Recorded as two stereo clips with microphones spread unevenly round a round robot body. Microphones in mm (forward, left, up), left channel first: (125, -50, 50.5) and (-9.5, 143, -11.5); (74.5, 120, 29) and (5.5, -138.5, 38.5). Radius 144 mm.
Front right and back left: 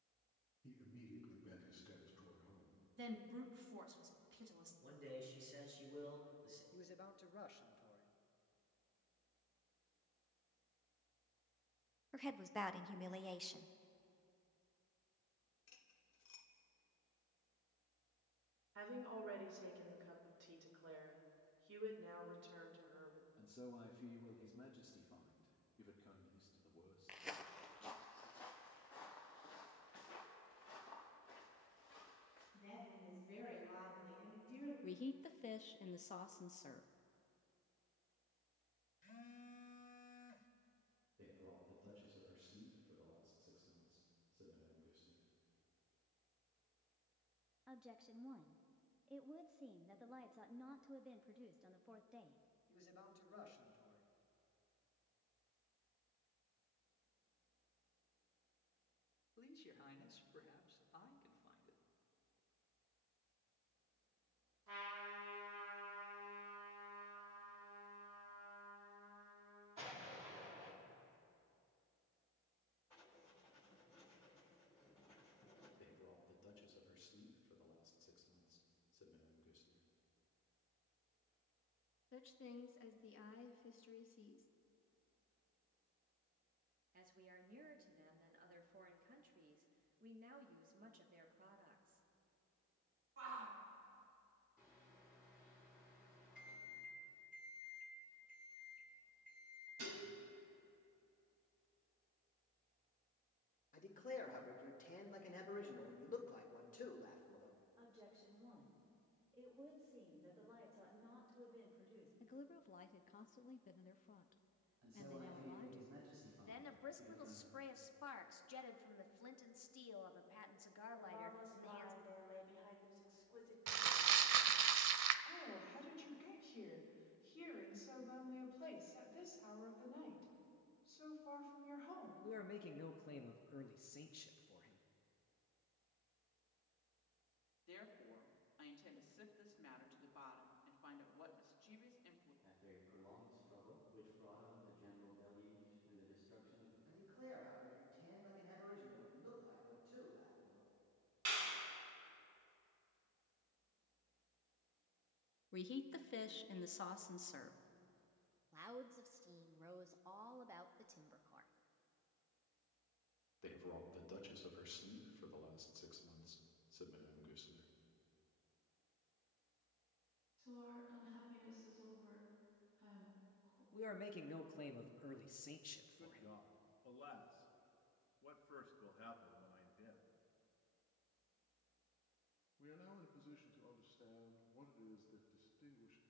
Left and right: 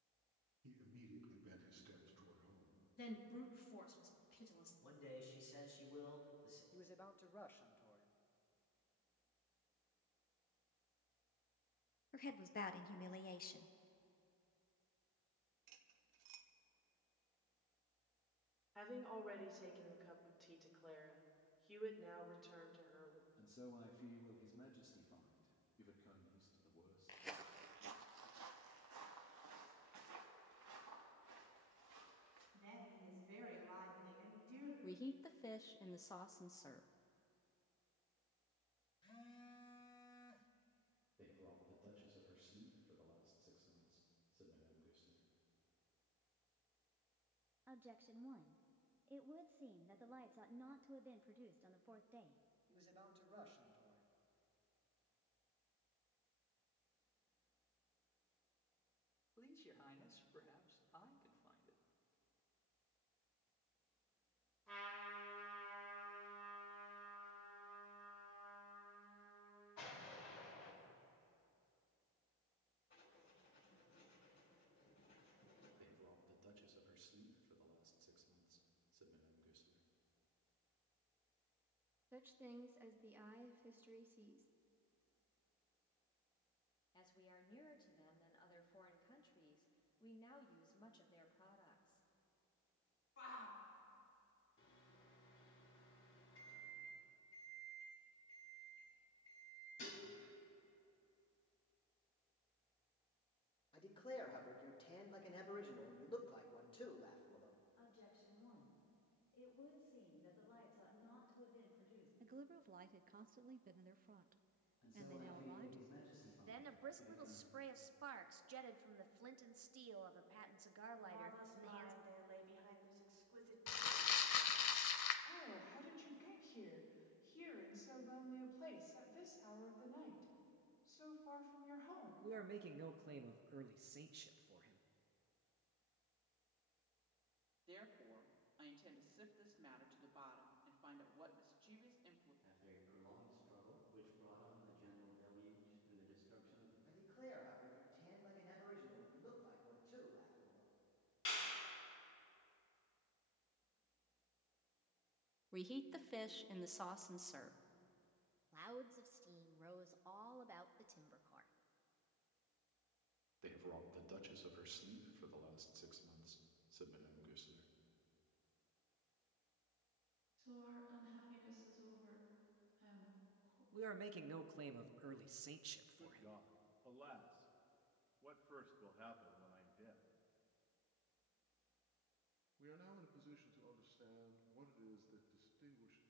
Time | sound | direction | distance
0.6 | a man speaking | 135° right | 3 m
3.0 | a woman speaking | 125° left | 1.9 m
4.8 | a man speaking | 85° left | 5.5 m
6.7 | a man speaking | 5° right | 1.2 m
12.1 | a woman speaking | 60° left | 0.8 m
15.7 | cutlery clinking | 105° right | 0.8 m
18.8 | a woman speaking | 165° left | 2.0 m
23.4 | a man speaking | 20° left | 1.8 m
27.1 | footsteps | 15° left | 0.7 m
32.5 | a woman speaking | 120° right | 5.5 m
34.8 | a woman speaking | 10° left | 0.5 m
39.0 | a phone buzzing | straight ahead | 1.1 m
41.2 | a man speaking | 170° left | 4 m
47.7 | a woman speaking | 175° left | 0.6 m
52.7 | a man speaking | 35° right | 2 m
59.4 | a man speaking | 5° right | 1.9 m
64.7 | a trumpet | 160° left | 6 m
69.8 | an explosion | 60° left | 5 m
72.9 | writing | 25° left | 6.5 m
75.8 | a man speaking | 105° right | 2.5 m
82.1 | a woman speaking | 25° right | 1.5 m
86.9 | a woman speaking | 145° left | 1.3 m
93.2 | a shout | 120° left | 2.5 m
94.6 | a microwave | 35° left | 5.5 m
99.8 | dishes clattering | 120° left | 3 m
103.7 | a man speaking | 5° left | 2 m
107.8 | a woman speaking | 50° left | 2.5 m
112.2 | a woman speaking | 110° right | 0.5 m
114.8 | a man speaking | 120° left | 3.5 m
116.5 | a woman speaking | 85° right | 0.8 m
120.9 | a woman speaking | 140° right | 3 m
123.7 | crumpling | 115° left | 0.7 m
125.2 | a woman speaking | 20° left | 4 m
132.2 | a man speaking | 100° right | 0.6 m
137.7 | a woman speaking | 35° right | 1.9 m
142.4 | a man speaking | 145° right | 3.5 m
146.8 | a man speaking | 155° left | 5 m
151.2 | a clap | 125° left | 5.5 m
155.5 | a woman speaking | 15° right | 0.9 m
158.5 | a woman speaking | 175° left | 0.6 m
163.4 | a man speaking | 90° right | 1.9 m
170.4 | a woman speaking | 160° right | 5 m
173.7 | a man speaking | 120° right | 0.8 m
176.0 | a man speaking | 20° right | 1.2 m
182.6 | a man speaking | 115° right | 0.8 m